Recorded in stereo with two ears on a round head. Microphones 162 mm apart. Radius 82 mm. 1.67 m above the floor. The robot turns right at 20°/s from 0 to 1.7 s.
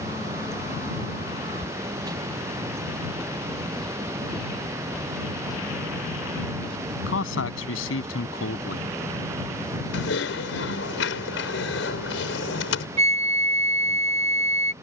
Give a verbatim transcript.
Cossacks received him coldly.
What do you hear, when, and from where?
1.5 s footsteps: 25° right (ahead or behind); by 6.8 s 30° left (ahead or behind)
7.1 s a man speaking: 80° left
9.9 s typing on a keyboard: 80° left
13.0 s a flute: 35° right (ahead or behind)